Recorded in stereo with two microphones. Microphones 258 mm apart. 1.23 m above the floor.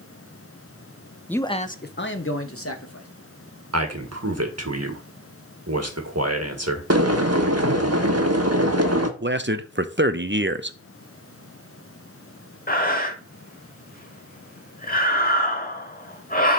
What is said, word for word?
You ask if I am going to sacrifice. I can prove it to you, was the quiet answer. Lasted for thirty years.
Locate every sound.
1.3 s a man speaking: 5° left (ahead or behind), 0.7 m; by 3.1 s 65° left (ahead or behind), 1.8 m
3.7 s a man speaking: 70° right (ahead or behind), 1.7 m
6.9 s boiling: 70° right (ahead or behind), 1.2 m
9.2 s a man speaking: 45° right (ahead or behind), 0.7 m
12.7 s breathing: 35° left (ahead or behind), 1.1 m